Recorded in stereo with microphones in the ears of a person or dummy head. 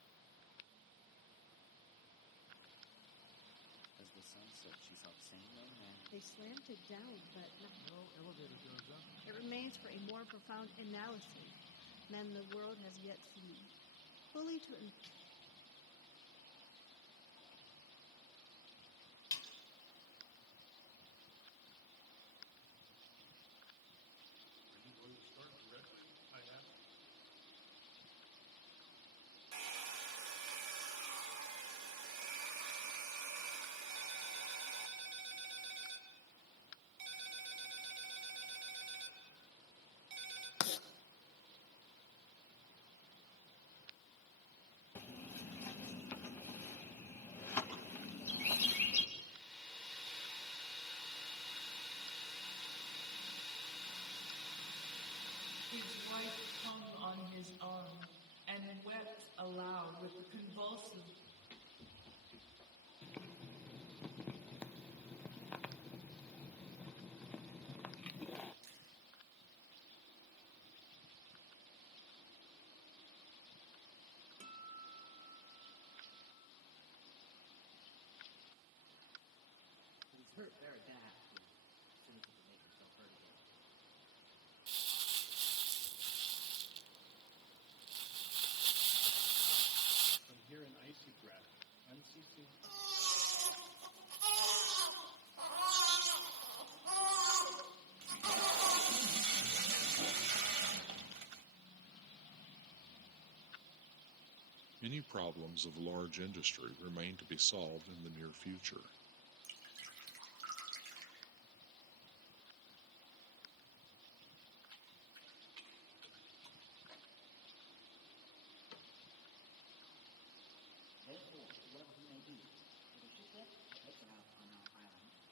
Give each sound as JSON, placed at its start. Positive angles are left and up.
{"t": 4.0, "sound": "a man speaking", "side_deg": 40, "distance_m": 1.2}
{"t": 6.1, "sound": "a woman speaking", "side_deg": 65, "distance_m": 1.2}
{"t": 7.8, "sound": "a man speaking", "side_deg": 75, "distance_m": 1.0}
{"t": 9.3, "sound": "a woman speaking", "side_deg": 75, "distance_m": 0.9}
{"t": 15.0, "sound": "crushing", "side_deg": 5, "distance_m": 7.0}
{"t": 19.3, "sound": "a snare drum", "side_deg": 20, "distance_m": 4.0}
{"t": 24.7, "sound": "a man speaking", "side_deg": -70, "distance_m": 3.5}
{"t": 29.5, "sound": "a hair dryer", "side_deg": -70, "distance_m": 2.5}
{"t": 33.9, "sound": "a ringtone", "side_deg": -60, "distance_m": 4.0}
{"t": 40.6, "sound": "writing", "side_deg": 65, "distance_m": 1.0}
{"t": 45.0, "sound": "a bird", "side_deg": 10, "distance_m": 4.0}
{"t": 49.2, "sound": "a hair dryer", "side_deg": 0, "distance_m": 3.5}
{"t": 55.7, "sound": "a woman speaking", "side_deg": -70, "distance_m": 6.5}
{"t": 61.2, "sound": "running footsteps", "side_deg": -10, "distance_m": 8.0}
{"t": 63.0, "sound": "boiling", "side_deg": 5, "distance_m": 0.6}
{"t": 68.6, "sound": "chewing", "side_deg": -80, "distance_m": 7.5}
{"t": 74.4, "sound": "a guitar", "side_deg": -30, "distance_m": 0.9}
{"t": 80.1, "sound": "a man speaking", "side_deg": -85, "distance_m": 2.0}
{"t": 84.7, "sound": "crumpling", "side_deg": -25, "distance_m": 0.5}
{"t": 90.3, "sound": "a man speaking", "side_deg": -5, "distance_m": 3.5}
{"t": 92.6, "sound": "a baby crying", "side_deg": -85, "distance_m": 6.0}
{"t": 98.0, "sound": "tape being pulled", "side_deg": -50, "distance_m": 2.0}
{"t": 104.8, "sound": "a man speaking", "side_deg": -40, "distance_m": 0.5}
{"t": 109.4, "sound": "dripping", "side_deg": -50, "distance_m": 5.0}
{"t": 114.7, "sound": "footsteps", "side_deg": -20, "distance_m": 6.5}
{"t": 116.9, "sound": "a microwave", "side_deg": -5, "distance_m": 3.0}
{"t": 118.7, "sound": "a cupboard door", "side_deg": 75, "distance_m": 1.4}
{"t": 121.0, "sound": "a man speaking", "side_deg": -10, "distance_m": 9.0}